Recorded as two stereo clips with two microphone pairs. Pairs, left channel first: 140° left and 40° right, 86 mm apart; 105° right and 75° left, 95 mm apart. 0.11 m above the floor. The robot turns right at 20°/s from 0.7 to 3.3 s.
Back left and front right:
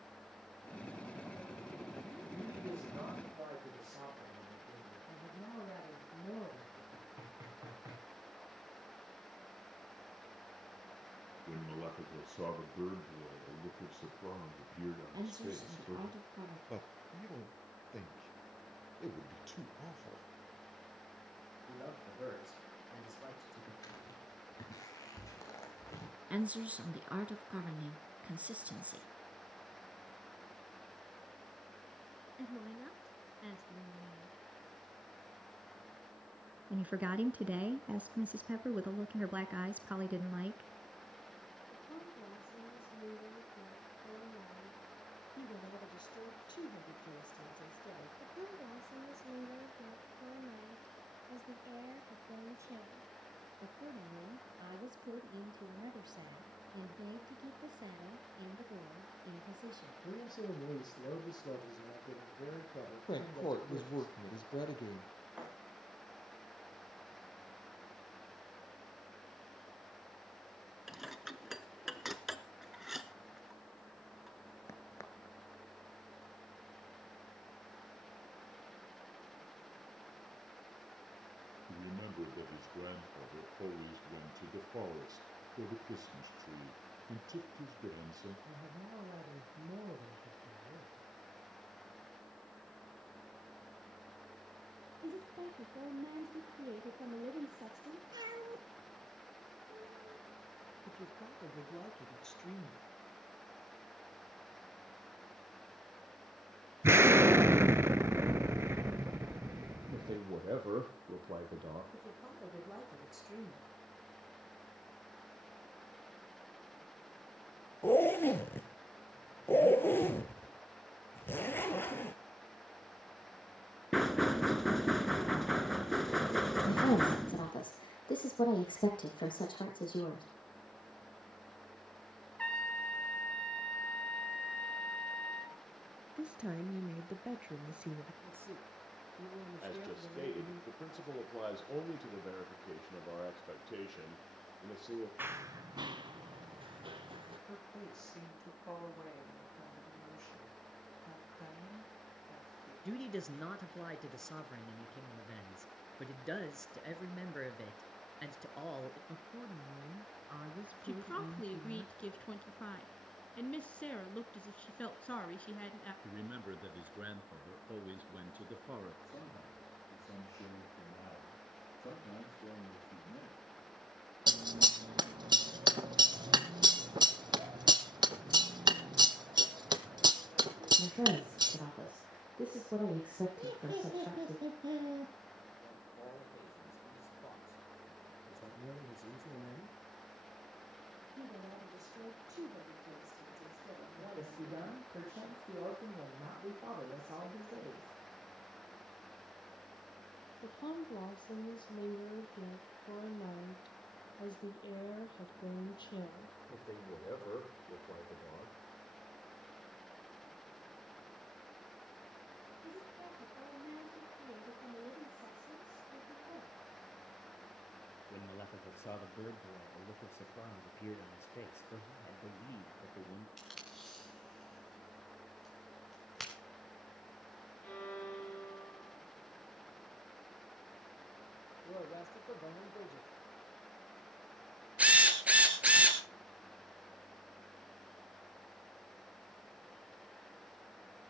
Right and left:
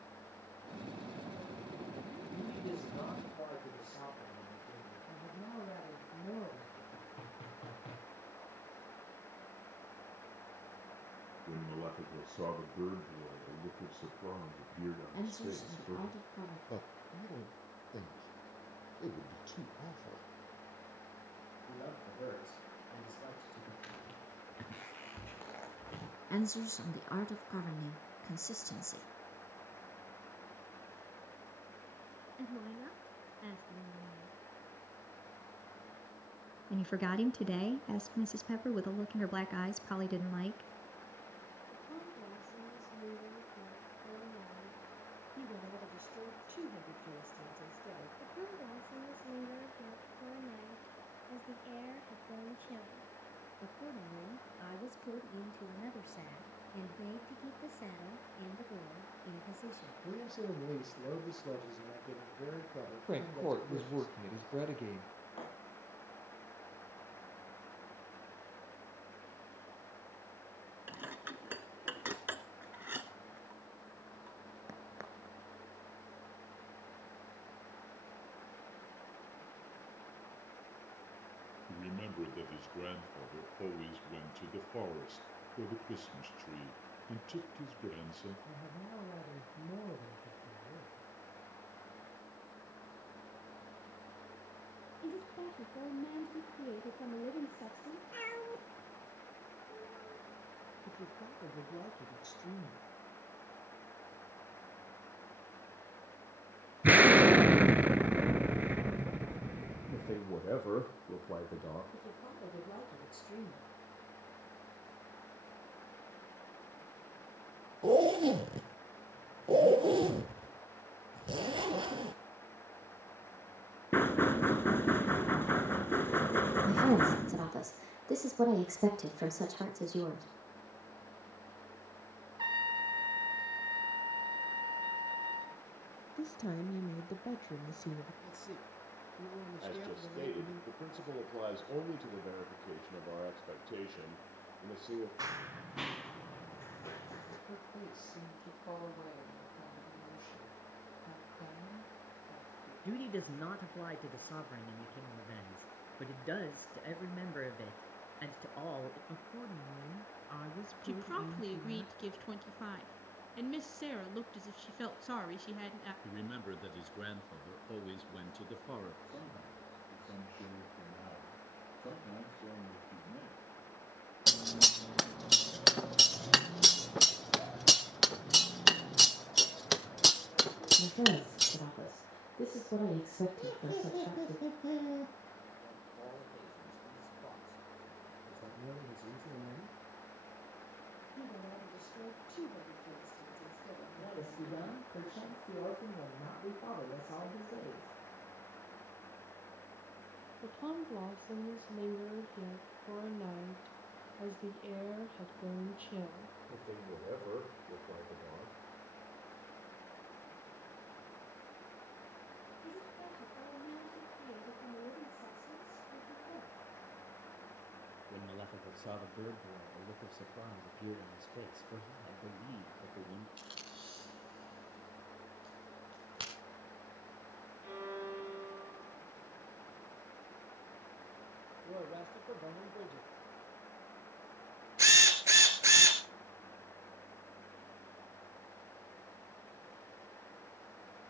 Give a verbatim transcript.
It is not far to the south of the Kenya, and now rather north. When Malefica saw the bird boy, a look of surprise appeared on his face. But you don't think it would be too awful? He loved the birds and disliked to be caught. Answers on the art of governing consistency. And why not? Asked Luna. And you forgot him today? Asked Missus Pepper with a look in her black eyes Polly didn't like. The pond blossoms moving like falling leaves. He would rather disturb two hibbertians instead. The plum blossoms lingered yet for a night, as the air had grown chill. Accordingly, I was put into another sack and made to keep the saddle and the door in position. William Seven Least slowed the sledges and had getting very clever. Frank Court was working at his bread again. He remembered that his grandfather always went to the forest for the Christmas tree and took his grandson. I have now rather more than kept my word. Is it better for a man to be created from a living substance? But your father would like it extremely. Nothing whatever, replied the dog. But your father would like it extremely. Thanks, said Athos. This is what I expected from such hearts as yours. This time you made the bedroom the scene of it. Let's see. As just stated, the principle applies only to the verification of our expectation in a single... Her face seemed to fall away in a cloud of emotion. Half pain, half fear. Duty does not apply to the sovereign in the Kingdom of Ends, but it does to every member of it, and to all. Accordingly, I was put She promptly agreed to give twenty-five, and Miss Sarah looked as if she felt sorry she hadn't... He remembered that his grandfather always went to the forest. Sometimes, for some show formality. Sometimes for only a few minutes. Yes, said Athos. This is what I expected from such hearts. On all occasions, these thoughts, was that nearly his usual manner? He would rather disturb two hundred Philistines instead of one. This begun, perchance the orphan will not be fatherless all his days. The plum blossoms lingered yet for a night, as the air had grown chill. Nothing whatever, replied the dog. Is it better for a man to be created from a living substance, or from earth? When Malefica saw the bird boy, a look of surprise appeared on his face, for he had believed that the one... You are arrested for burning bridges.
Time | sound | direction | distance
2.3 | a man speaking | 110° right | 9.5 m
5.1 | a man speaking | 155° right | 7 m
6.9 | knocking | 95° right | 9 m
11.5 | a man speaking | 45° left | 3 m
15.1 | a woman speaking | 60° right | 2.5 m
16.7 | a man speaking | 130° right | 2.5 m
21.7 | a man speaking | 125° right | 8 m
23.8 | footsteps | 175° right | 5.5 m
26.3 | a woman speaking | 100° right | 1.4 m
32.4 | a woman speaking | 35° left | 1.4 m
36.7 | a woman speaking | 55° right | 1.1 m
41.7 | a woman speaking | 160° right | 6.5 m
45.4 | a woman speaking | 145° left | 3 m
48.2 | a woman speaking | 5° left | 2.5 m
53.6 | a woman speaking | 50° right | 2.5 m
60.0 | a man speaking | 170° left | 5 m
63.1 | a woman speaking | 150° left | 3 m
65.4 | a thud | 115° right | 8 m
70.9 | dishes clattering | 40° left | 1.0 m
74.7 | a crack | 115° left | 1.4 m
81.7 | a man speaking | 15° right | 2.5 m
88.5 | a man speaking | 55° right | 3.5 m
95.0 | a woman speaking | 75° right | 2.5 m
98.1 | a cat meowing | 40° right | 1.3 m
100.9 | a woman speaking | 140° right | 3.5 m
106.8 | an explosion | 5° left | 0.6 m
109.9 | a man speaking | 45° right | 3.5 m
111.9 | a woman speaking | 125° right | 5.5 m
117.8 | a zipper | 80° left | 1.2 m
123.9 | knocking | 135° right | 0.9 m
126.7 | a woman speaking | 130° left | 6 m
132.4 | a trumpet | 70° left | 1.8 m
136.2 | a woman speaking | 115° right | 1.5 m
138.2 | a man speaking | 5° right | 1.5 m
139.6 | a man speaking | 50° left | 4 m
145.2 | running footsteps | 25° left | 1.2 m
147.5 | a woman speaking | 135° right | 7.5 m
152.8 | a man speaking | 140° right | 1.4 m
159.1 | a woman speaking | 60° right | 1.3 m
160.8 | a woman speaking | straight behind | 1.6 m
166.0 | a man speaking | 25° right | 1.1 m
169.1 | a man speaking | 170° right | 7 m
174.3 | scissors | 15° right | 0.7 m
180.8 | a woman speaking | 115° right | 6 m
183.4 | laughter | 60° right | 2.5 m
185.6 | a man speaking | 165° right | 5.5 m
188.3 | a man speaking | 45° left | 4.5 m
191.2 | a woman speaking | 85° right | 8 m
194.0 | a man speaking | 100° right | 6.5 m
200.4 | a woman speaking | 150° left | 2.5 m
206.5 | a man speaking | 85° left | 6 m
212.6 | a woman speaking | 105° right | 8 m
218.1 | a man speaking | 85° left | 2.5 m
223.4 | tape being pulled | 50° left | 3.5 m
227.6 | a violin | 105° left | 1.9 m
231.7 | a man speaking | 100° left | 3.5 m
234.8 | a drill | 30° left | 2.0 m